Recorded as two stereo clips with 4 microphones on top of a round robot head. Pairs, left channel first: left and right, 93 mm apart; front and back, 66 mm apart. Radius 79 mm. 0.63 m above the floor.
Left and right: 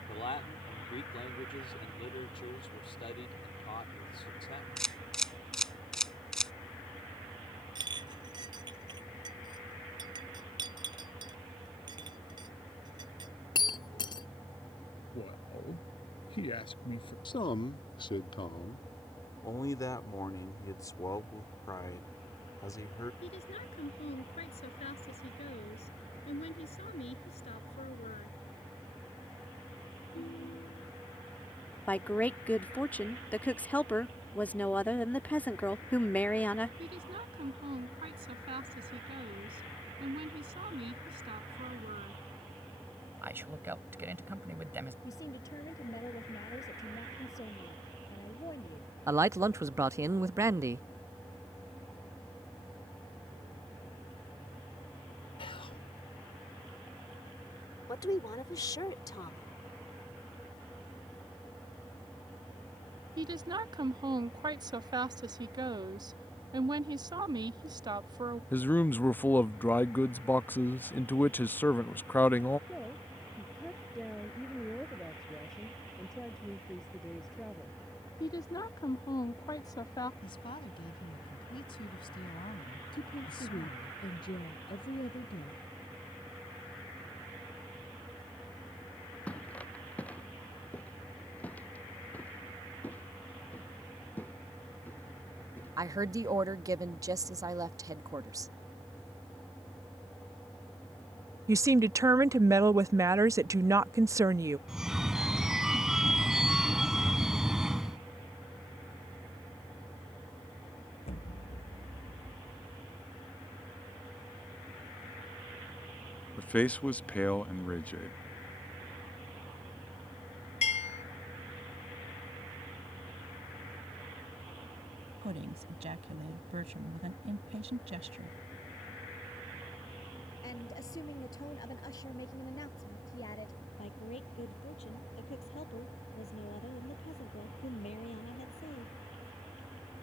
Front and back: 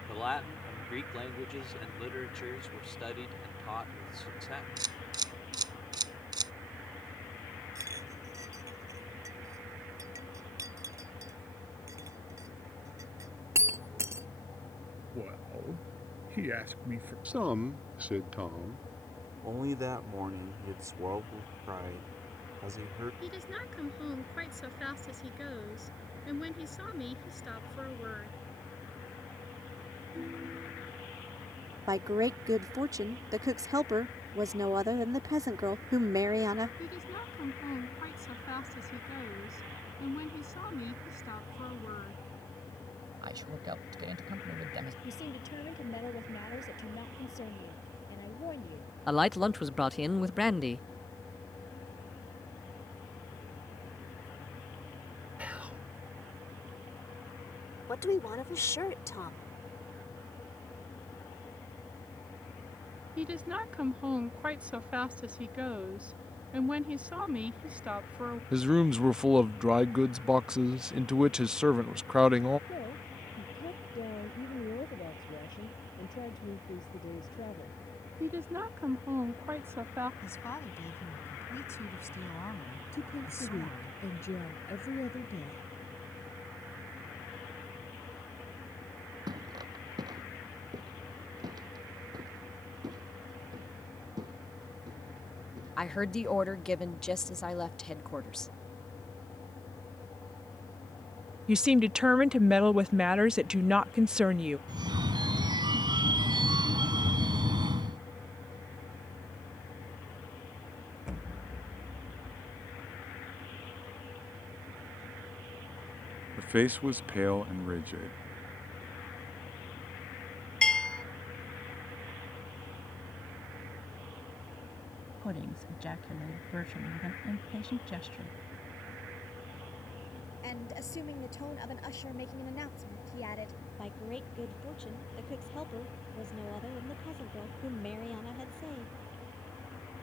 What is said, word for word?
The Latin and Greek languages and literatures were studied and taught with success. Well, he asked me for some, said Tom. Only that morning he had swelled with pride as he heard. He does not come home quite so fast as he goes, and when he saw me, he stopped for a word. By great good fortune, the cook's helper was no other than the peasant girl whom Mariana. He does not come home quite so fast as he goes, and when he saw me, he stopped for a word. I shall look out to get into company with them. You see, determined to meddle with matters that do not concern you, and I warn you. A light lunch was brought in with brandy. What do we want of his shirt, Tom? He does not come home quite so fast as he goes, and when he saw me, he stopped for a... His rooms were full of dry goods boxes, into which his servant was crowding all... Well, he cut down even the Orthodox ration and tried to increase the day's travel. He does not come home quite so fast. His father gave him a complete suit of steel armor, two pence a week, and drill every other day. I heard the order given just as I left headquarters. You seem determined to meddle with matters that do not concern you. Her face was pale and rigid. Puddings, ejaculated Bertram with an impatient gesture. And assuming the tone of an usher making an announcement, he added, by great good fortune, the cook's helper was no other than the peasant girl whom Mariana had saved.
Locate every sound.
0.1 s a man speaking: 80° left
4.8 s a camera shutter: 175° left
7.8 s a clink: 130° right
13.6 s breaking glass: 130° left
15.1 s a man speaking: 120° left
17.2 s a man speaking: 110° left
19.4 s a man speaking: 145° left
23.2 s a woman speaking: 90° left
30.1 s a ringtone: 115° left
31.9 s a woman speaking: 165° left
36.8 s a woman speaking: 50° right
43.2 s a man speaking: 155° right
45.0 s a woman speaking: 30° left
49.1 s a man speaking: 95° right
55.4 s whispering: 110° left
57.9 s a woman speaking: 40° left
63.2 s a woman speaking: 115° right
68.5 s a man speaking: 115° left
72.7 s a woman speaking: 5° left
78.2 s a woman speaking: 130° left
80.2 s a woman speaking: 50° left
82.9 s a woman speaking: 50° left
89.3 s footsteps: 165° left; by 96.4 s 160° left
95.8 s a woman speaking: 75° right
101.5 s a woman speaking: 110° right
104.7 s a phone ringing: 175° right
111.1 s an explosion: 100° left
116.4 s a man speaking: 150° left
120.6 s a bell: 75° left
125.2 s a woman speaking: 80° right
130.4 s a woman speaking: 35° left
133.8 s a woman speaking: 80° left